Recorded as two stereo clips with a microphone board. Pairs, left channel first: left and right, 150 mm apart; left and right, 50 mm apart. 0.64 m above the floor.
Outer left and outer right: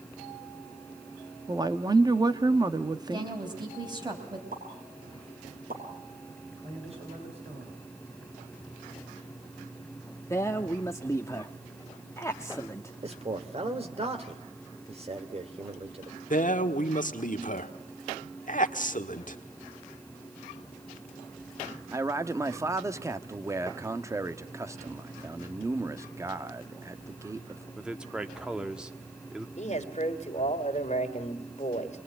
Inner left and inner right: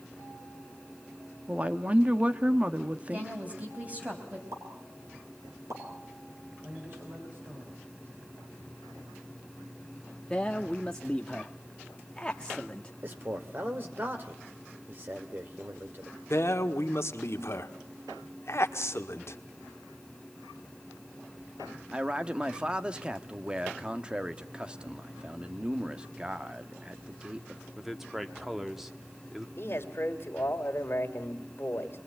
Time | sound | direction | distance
1.5 | a woman speaking | 25° right (ahead or behind) | 1.2 m
3.1 | a woman speaking | 30° right (ahead or behind) | 3.5 m
4.5 | a pop | 75° right (ahead or behind) | 4 m
6.6 | a man speaking | 45° right (ahead or behind) | 5.5 m
10.3 | a man speaking | 20° left (ahead or behind) | 0.9 m
13.0 | a man speaking | 40° right (ahead or behind) | 1.8 m
16.3 | a man speaking | 60° left (ahead or behind) | 1.6 m
21.9 | a man speaking | 20° right (ahead or behind) | 1.2 m
27.8 | a man speaking | 5° right (ahead or behind) | 1.2 m
29.6 | a man speaking | 50° left (ahead or behind) | 3 m